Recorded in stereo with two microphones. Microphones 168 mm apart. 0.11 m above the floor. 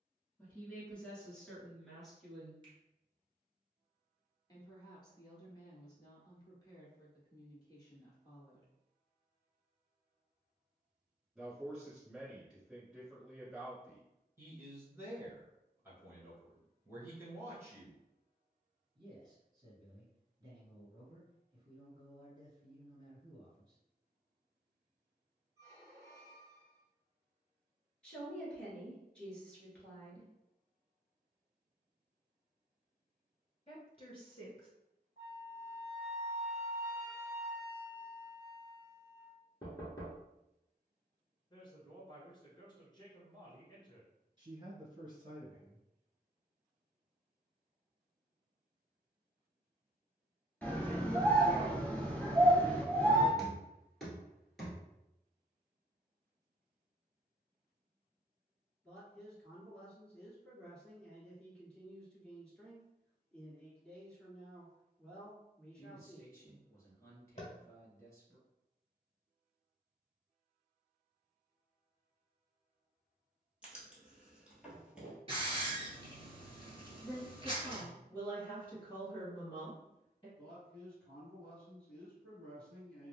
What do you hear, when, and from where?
0.4 s a woman speaking: 5° left (ahead or behind), 1.2 m; by 2.5 s centre (ahead or behind), 1.7 m
2.6 s a finger snap: 30° right (ahead or behind), 1.4 m
4.5 s a woman speaking: 25° left (ahead or behind), 1.4 m
11.3 s a man speaking: 5° right (ahead or behind), 1.4 m
14.4 s a man speaking: 15° right (ahead or behind), 1.3 m
18.9 s a man speaking: 25° right (ahead or behind), 1.9 m
25.6 s a squeak: 20° right (ahead or behind), 1.1 m
28.0 s a woman speaking: 5° left (ahead or behind), 1.5 m
33.7 s a woman speaking: 35° left (ahead or behind), 1.3 m
35.2 s a flute: 15° right (ahead or behind), 1.8 m
39.6 s knocking: 20° left (ahead or behind), 1.1 m
41.5 s a man speaking: 25° left (ahead or behind), 1.3 m
44.4 s a man speaking: 30° right (ahead or behind), 1.5 m
50.6 s a scream: 10° left (ahead or behind), 1.4 m
53.4 s knocking: centre (ahead or behind), 1.4 m
58.8 s a man speaking: 5° left (ahead or behind), 1.6 m
65.8 s a man speaking: 20° left (ahead or behind), 1.2 m
67.4 s tapping: 40° left (ahead or behind), 0.9 m
73.6 s writing: 5° right (ahead or behind), 1.0 m
75.3 s a hiss: 35° right (ahead or behind), 1.1 m
77.0 s a woman speaking: 15° left (ahead or behind), 1.6 m
80.4 s a man speaking: 5° left (ahead or behind), 2.0 m